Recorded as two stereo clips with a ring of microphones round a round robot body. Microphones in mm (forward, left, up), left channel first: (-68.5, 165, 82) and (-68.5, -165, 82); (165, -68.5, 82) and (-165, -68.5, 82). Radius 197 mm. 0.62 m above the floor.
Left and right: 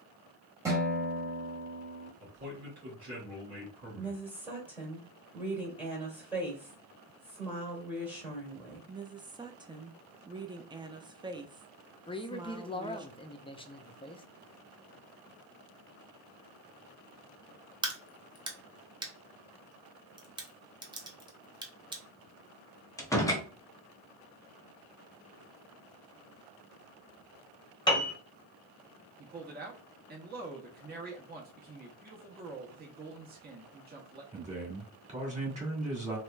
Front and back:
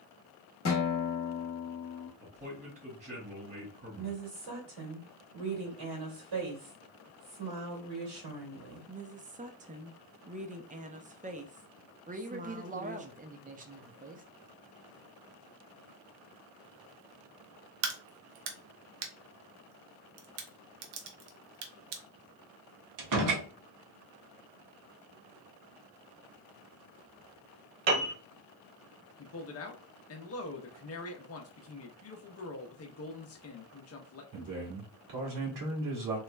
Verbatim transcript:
Appointment of General made permanent. Missus Sutton, reading Anna's face, smiled reassuringly. Missus Sutton, reading Anna's face. Bree repeated Laura with indignation in her face. He pulled it out, and lo, the canary at once became a beautiful girl with a golden skin who jumped let. And then Tarzan turned his uh,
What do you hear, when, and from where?
0.7 s a guitar: 15° right, 1.3 m
2.2 s a man speaking: 125° right, 1.7 m
4.0 s a woman speaking: 175° right, 1.8 m
8.9 s a woman speaking: 150° right, 0.6 m
12.1 s a man speaking: 150° left, 0.5 m
17.8 s a crack: 170° right, 0.7 m
23.0 s a door slam: 170° left, 1.0 m
27.9 s a piano: 170° left, 1.1 m
29.2 s a man speaking: 35° right, 0.8 m
34.3 s a man speaking: 160° right, 2 m